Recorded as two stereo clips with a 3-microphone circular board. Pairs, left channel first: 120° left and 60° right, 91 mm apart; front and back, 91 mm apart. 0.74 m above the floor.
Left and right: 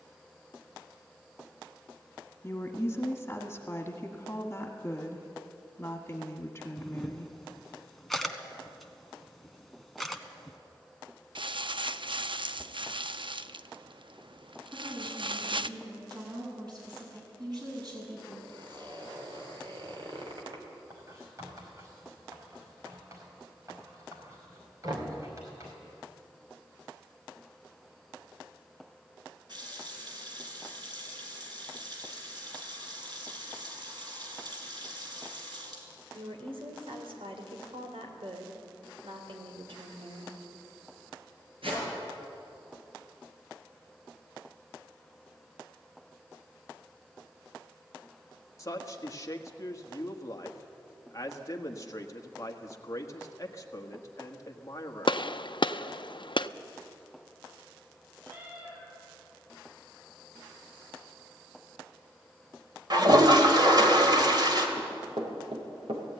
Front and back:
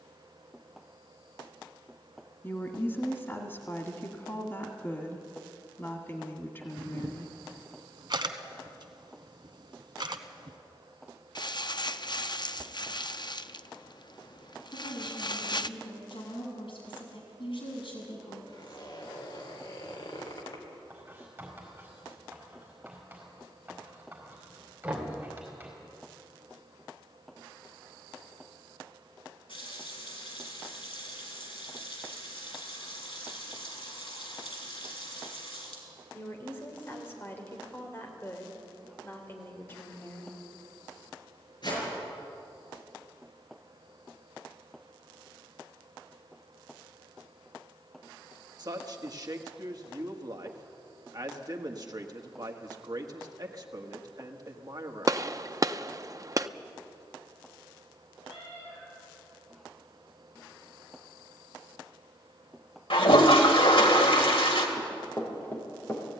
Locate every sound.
2.4 s a woman speaking: 55° left, 1.7 m
6.8 s a camera shutter: 150° right, 1.3 m
11.3 s crumpling: 35° right, 0.5 m
14.7 s a woman speaking: 20° right, 7 m
18.5 s a zipper: 30° right, 3 m
20.9 s writing: 110° right, 5 m
24.8 s knocking: 105° right, 3 m
29.5 s a running tap: 20° right, 4.5 m
36.1 s a woman speaking: 65° right, 3.5 m
41.6 s a whoosh: 35° right, 7.5 m
48.6 s a man speaking: 160° left, 1.4 m
55.1 s a gunshot: 135° left, 0.5 m
58.2 s a cat meowing: 5° right, 10 m
62.9 s a toilet flushing: 20° right, 2.5 m
64.8 s running footsteps: 65° right, 5.5 m; by 66.2 s 70° right, 4.5 m